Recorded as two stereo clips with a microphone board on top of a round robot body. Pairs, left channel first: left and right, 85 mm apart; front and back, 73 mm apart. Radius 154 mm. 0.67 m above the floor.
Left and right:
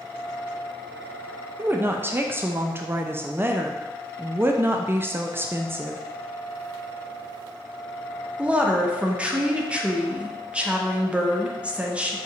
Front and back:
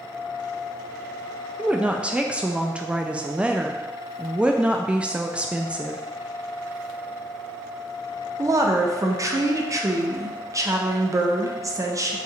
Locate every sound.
1.6 s a woman speaking: 120° right, 0.5 m
8.4 s a woman speaking: 160° right, 0.8 m